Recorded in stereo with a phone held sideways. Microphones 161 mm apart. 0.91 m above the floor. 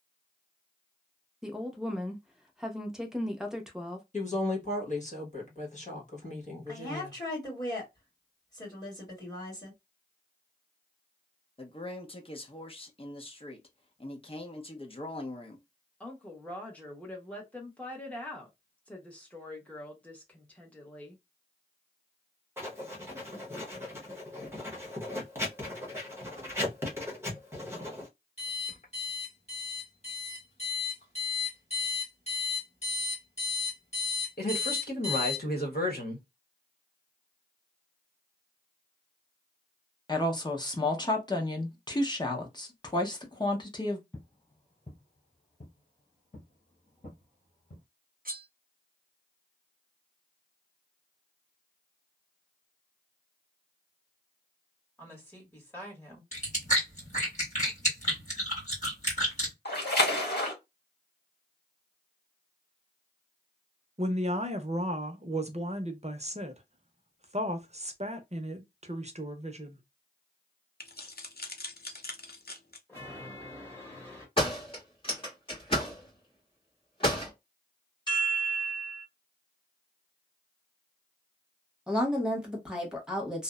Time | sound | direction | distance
1.4 | a woman speaking | 5° right (ahead or behind) | 0.5 m
4.1 | a woman speaking | 45° left (ahead or behind) | 1.3 m
6.7 | a woman speaking | 20° left (ahead or behind) | 1.6 m
11.6 | a man speaking | 35° left (ahead or behind) | 0.6 m
16.0 | a woman speaking | 10° left (ahead or behind) | 1.0 m
22.6 | writing | 15° right (ahead or behind) | 0.9 m
28.4 | an alarm clock | 40° left (ahead or behind) | 1.5 m
34.4 | a man speaking | 65° left (ahead or behind) | 1.0 m
40.1 | a woman speaking | 25° left (ahead or behind) | 0.6 m
44.1 | footsteps | 20° left (ahead or behind) | 1.2 m
48.2 | cutlery clinking | 55° right (ahead or behind) | 0.7 m
55.0 | a woman speaking | 10° left (ahead or behind) | 1.6 m
56.3 | chewing | 45° left (ahead or behind) | 1.9 m
59.6 | a splash | 70° left (ahead or behind) | 1.1 m
64.0 | a woman speaking | 40° right (ahead or behind) | 0.6 m
70.8 | keys jangling | 65° left (ahead or behind) | 0.6 m
72.9 | a chime | 10° left (ahead or behind) | 1.6 m
74.4 | a door slam | 35° left (ahead or behind) | 1.4 m
78.1 | a chime | 25° left (ahead or behind) | 1.4 m
81.9 | a woman speaking | 5° right (ahead or behind) | 1.2 m